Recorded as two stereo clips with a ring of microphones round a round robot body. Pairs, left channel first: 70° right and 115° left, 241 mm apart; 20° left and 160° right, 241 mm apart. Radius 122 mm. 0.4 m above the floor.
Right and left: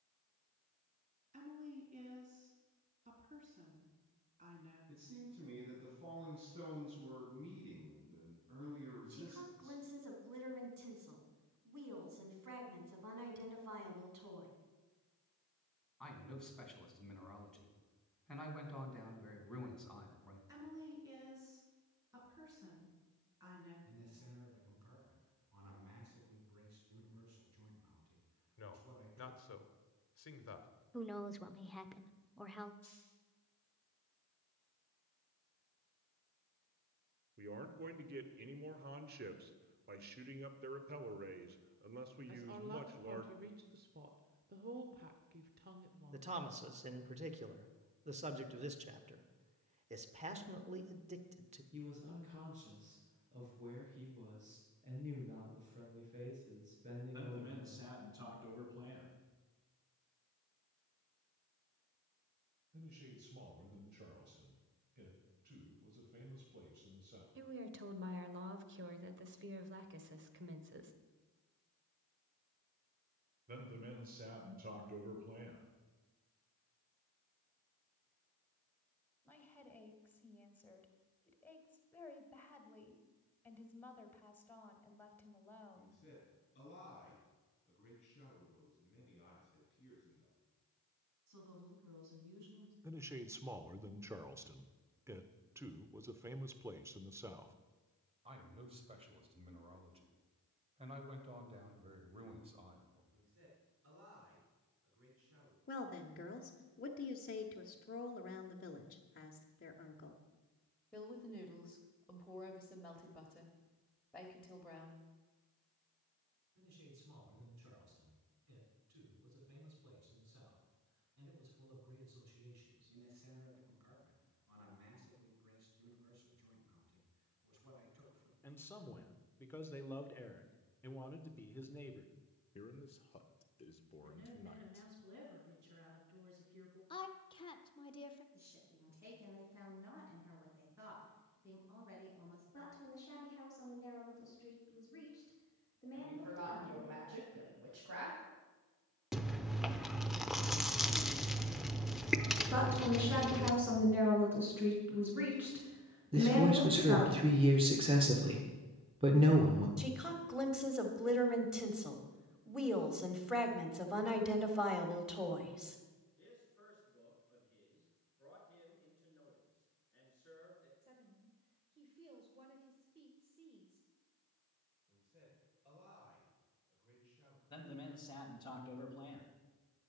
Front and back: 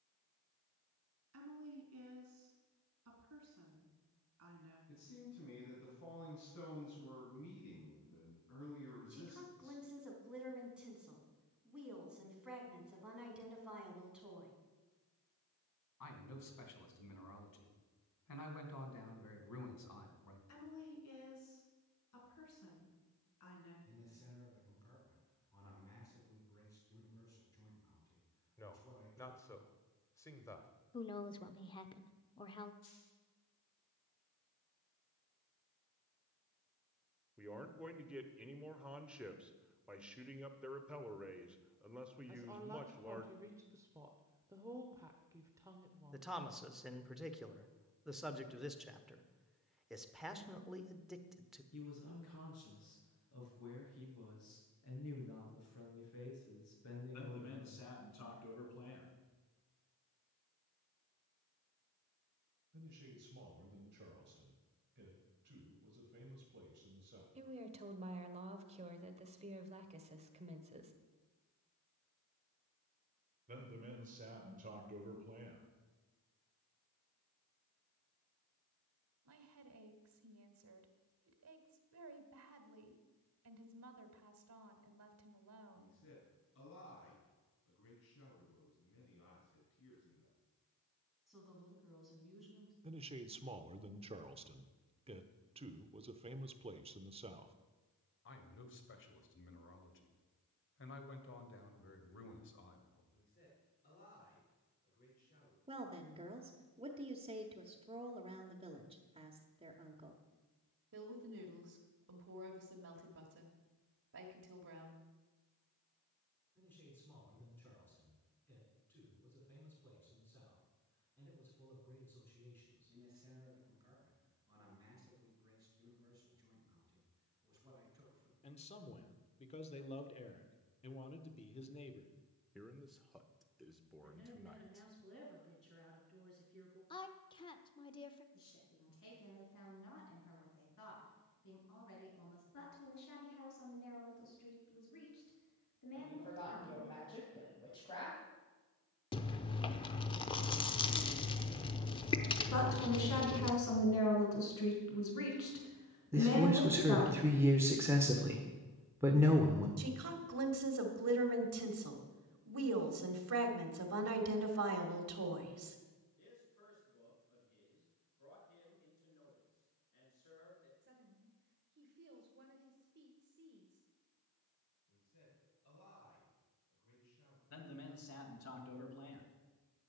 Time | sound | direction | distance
1.3 | a woman speaking | 170° left | 3.5 m
4.9 | a man speaking | 45° left | 4.5 m
9.1 | a woman speaking | 115° left | 4 m
16.0 | a man speaking | 20° left | 3 m
20.5 | a woman speaking | 35° left | 6 m
23.9 | a man speaking | 100° left | 5.5 m
28.6 | a man speaking | 55° right | 1.4 m
30.9 | a woman speaking | 20° left | 0.7 m
32.8 | a dropped coin | 15° left | 6.5 m
37.4 | a man speaking | 120° left | 1.1 m
42.3 | a woman speaking | 130° left | 1.1 m
46.1 | a man speaking | 115° left | 1.2 m
51.7 | a man speaking | 50° left | 5.5 m
57.1 | a man speaking | 35° left | 4.5 m
62.7 | a man speaking | 160° left | 2 m
67.3 | a woman speaking | 145° left | 1.5 m
73.5 | a man speaking | 155° left | 1.6 m
79.2 | a woman speaking | 150° right | 1.9 m
85.8 | a man speaking | 5° right | 6.5 m
91.3 | a woman speaking | 115° left | 4 m
92.8 | a man speaking | 175° left | 0.8 m
98.2 | a man speaking | 50° left | 2 m
103.1 | a man speaking | 75° left | 5.5 m
105.7 | a woman speaking | 100° right | 1.2 m
110.9 | a woman speaking | 155° right | 1.6 m
116.5 | a man speaking | 105° left | 5.5 m
122.9 | a man speaking | 130° left | 6 m
128.4 | a man speaking | straight ahead | 1.0 m
132.6 | a man speaking | 70° right | 0.8 m
134.0 | a woman speaking | 115° left | 5 m
136.9 | a woman speaking | 25° right | 1.0 m
138.3 | a woman speaking | 35° left | 6.5 m
142.5 | a woman speaking | 10° left | 7 m
145.9 | a woman speaking | 95° left | 3 m
149.1 | chewing | 25° left | 0.8 m
152.5 | a woman speaking | 30° left | 4.5 m
156.1 | a man speaking | 140° left | 1.4 m
159.8 | a woman speaking | 160° right | 2 m
166.2 | a man speaking | 15° left | 7 m
170.8 | a woman speaking | 175° left | 1.6 m
174.9 | a man speaking | 30° left | 8 m
177.5 | a man speaking | 5° left | 2 m